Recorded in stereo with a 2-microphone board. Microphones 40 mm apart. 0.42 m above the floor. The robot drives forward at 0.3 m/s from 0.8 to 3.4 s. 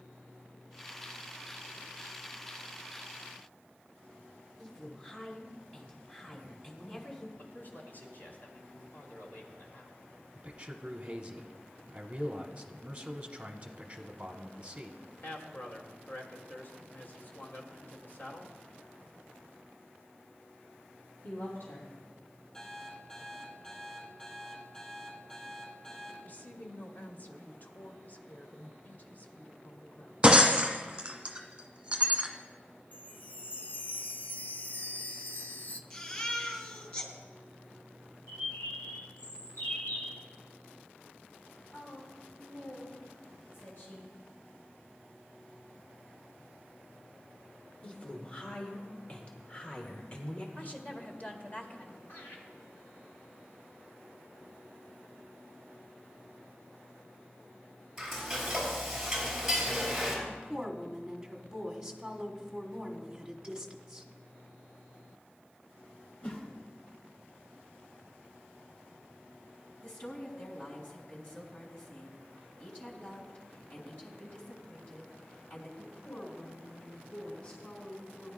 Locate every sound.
4.6 s a woman speaking: 25° left (ahead or behind), 1.6 m
7.4 s a man speaking: 55° left (ahead or behind), 3 m
10.3 s a man speaking: 20° right (ahead or behind), 0.9 m
15.2 s a man speaking: 50° left (ahead or behind), 1.8 m
21.2 s a woman speaking: 60° left (ahead or behind), 2.5 m
22.5 s an alarm clock: 20° left (ahead or behind), 2 m
26.2 s a woman speaking: 45° left (ahead or behind), 1.2 m
30.2 s breaking glass: 25° right (ahead or behind), 1.7 m
32.9 s a chime: 45° left (ahead or behind), 0.6 m
35.9 s a baby crying: 35° left (ahead or behind), 3 m
38.3 s a bird: 60° left (ahead or behind), 1.5 m
41.7 s a woman speaking: 65° left (ahead or behind), 3 m
47.8 s a woman speaking: 30° left (ahead or behind), 1.1 m
50.5 s a woman speaking: 45° left (ahead or behind), 1.9 m
52.1 s laughter: 75° left (ahead or behind), 4.5 m
58.0 s frying: 5° right (ahead or behind), 5 m
60.2 s a woman speaking: 10° right (ahead or behind), 1.4 m
66.2 s a whoosh: 50° left (ahead or behind), 3 m
69.8 s a woman speaking: 45° left (ahead or behind), 3.5 m
75.8 s a woman speaking: 40° left (ahead or behind), 3.5 m